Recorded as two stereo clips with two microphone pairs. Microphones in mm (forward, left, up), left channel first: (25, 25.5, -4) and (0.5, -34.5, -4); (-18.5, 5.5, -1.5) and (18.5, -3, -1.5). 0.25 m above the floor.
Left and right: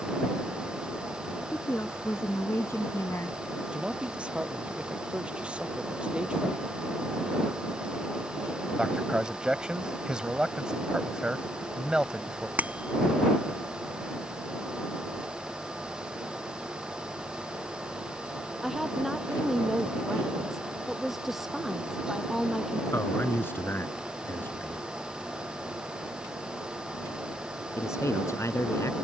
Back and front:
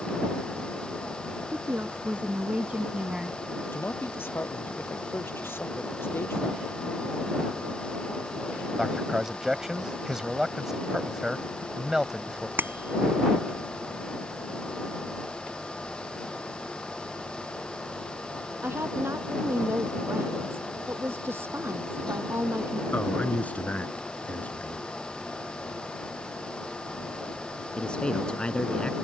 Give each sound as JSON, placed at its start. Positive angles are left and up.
{"t": 1.5, "sound": "a woman speaking", "azimuth_deg": 10}
{"t": 3.7, "sound": "a man speaking", "azimuth_deg": 175}
{"t": 8.8, "sound": "a man speaking", "azimuth_deg": -65}
{"t": 12.6, "sound": "a bicycle bell", "azimuth_deg": -45}
{"t": 18.6, "sound": "a woman speaking", "azimuth_deg": -25}
{"t": 22.9, "sound": "a man speaking", "azimuth_deg": 120}
{"t": 27.8, "sound": "a man speaking", "azimuth_deg": 105}